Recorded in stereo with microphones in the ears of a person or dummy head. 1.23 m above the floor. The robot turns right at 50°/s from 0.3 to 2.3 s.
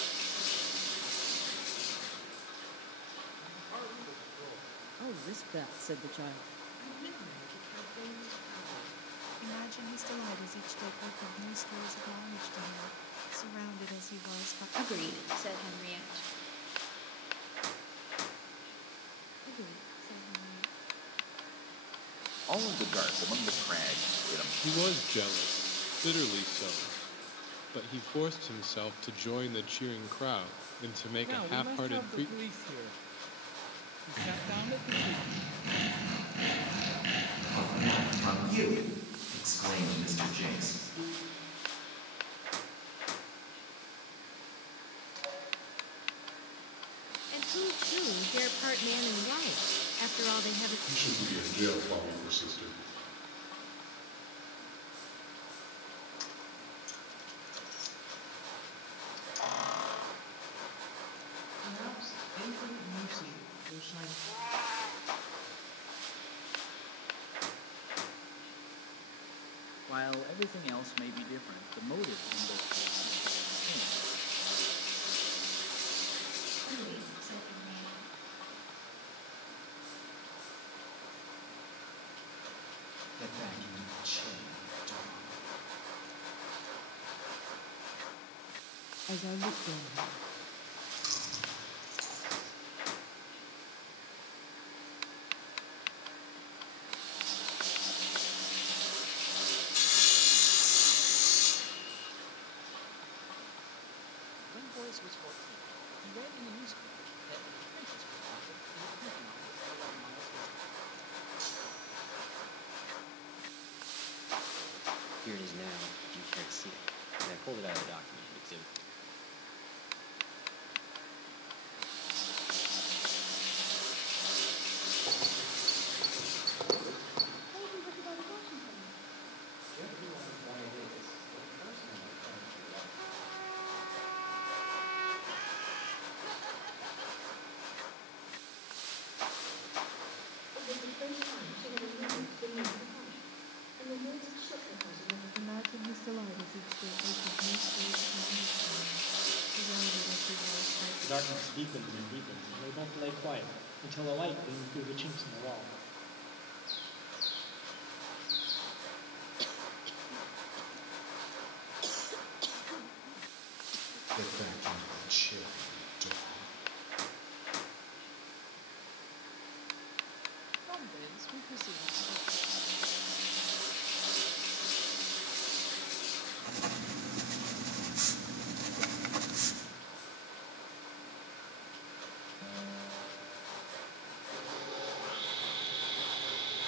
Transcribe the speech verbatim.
Oh, Lisbeth, said the child. I will make it my daily habit. Imagine his delight as each day opened new stores of knowledge to him, surrounded as he was by... Agreed, said Henriette. Agreed, said Henriette. All in the dark among the crags, he was jealous, bitterly so. But he forced himself to join the cheering crowd and to make now, a half-hearted... Now, we must have the police here. He sat down at the table. Oh, no, fuck you, exclaimed Mister Jinx. And who, too, dare part man and wife? After all, they haven't... He should be in jail, Poppy persisted. Perhaps infinite mercy will shine... While everything else may be different, the motive in both cases is the same. Agreed, said Henriette. Get back in the chair, you dog. As I looked on him, when Horace was fourteen, he read in a newspaper that an apprentice was wanted in a printing office eleven miles distant. Here it is now, if you care to see it. And I pulled it out of the document and exhibited it. Tell us more about his Washington. Jeff realized why it is, but enforcement is currently rough. It was the first time she had admitted the need for help, and the words shook her cousin with... Imagine his delight as each day opened new stores of knowledge to him, surrounded as he was by... The darkness deepened and deepened, and they both lay quiet, until a light gleamed through the chinks in the wall. Get back into the chair, you dog. From thence we proceeded to open.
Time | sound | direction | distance
3.4 | a man speaking | 55° right (ahead or behind) | 5 m
5.0 | a woman speaking | 50° right (ahead or behind) | 0.6 m
6.8 | a woman speaking | 45° left (ahead or behind) | 3.5 m
9.4 | a woman speaking | 75° left (ahead or behind) | 0.8 m
14.8 | a woman speaking | 5° right (ahead or behind) | 2.5 m
19.5 | a woman speaking | 55° left (ahead or behind) | 1.1 m
22.5 | a man speaking | 10° right (ahead or behind) | 1.8 m
24.6 | a man speaking | 30° left (ahead or behind) | 0.5 m
31.3 | a man speaking | 45° right (ahead or behind) | 1.0 m
34.2 | sawing | 85° right | 9.5 m
37.5 | a man speaking | 65° right (ahead or behind) | 9.5 m
41.0 | a piano | 15° right (ahead or behind) | 3 m
45.1 | dishes clattering | 20° right (ahead or behind) | 6 m
47.3 | a woman speaking | 65° left (ahead or behind) | 0.7 m
50.9 | a man speaking | 45° right (ahead or behind) | 5.5 m
56.2 | keys jangling | 70° left (ahead or behind) | 0.9 m
61.6 | a woman speaking | 15° right (ahead or behind) | 8.5 m
64.2 | a cat meowing | 5° left (ahead or behind) | 4.5 m
69.9 | a man speaking | 70° left (ahead or behind) | 0.8 m
76.7 | a woman speaking | 85° right | 7 m
83.2 | a man speaking | 5° right (ahead or behind) | 7 m
89.1 | a woman speaking | 35° left (ahead or behind) | 0.6 m
90.6 | chewing | 25° right (ahead or behind) | 4.5 m
99.7 | sawing | 40° left (ahead or behind) | 0.7 m
104.5 | a man speaking | 25° right (ahead or behind) | 1.4 m
111.4 | a chime | 50° right (ahead or behind) | 3.5 m
115.2 | a man speaking | centre (ahead or behind) | 1.3 m
118.8 | a finger snap | 50° left (ahead or behind) | 2 m
125.1 | keys jangling | 20° right (ahead or behind) | 3.5 m
127.5 | a woman speaking | 5° right (ahead or behind) | 2.5 m
129.7 | a man speaking | 35° right (ahead or behind) | 8.5 m
133.0 | a trumpet | 45° right (ahead or behind) | 3.5 m
135.2 | laughter | 50° right (ahead or behind) | 3 m
140.6 | a woman speaking | 15° right (ahead or behind) | 6 m
145.3 | a woman speaking | 15° right (ahead or behind) | 2.0 m
151.0 | a man speaking | centre (ahead or behind) | 3.5 m
156.7 | a bird | 20° left (ahead or behind) | 7.5 m
159.4 | a cough | 20° right (ahead or behind) | 0.9 m
164.2 | a man speaking | 65° right (ahead or behind) | 4.5 m
170.7 | a woman speaking | 15° right (ahead or behind) | 1.8 m
176.4 | writing | 60° right (ahead or behind) | 1.2 m
182.4 | a guitar | 5° right (ahead or behind) | 7 m
184.3 | sawing | 30° right (ahead or behind) | 3 m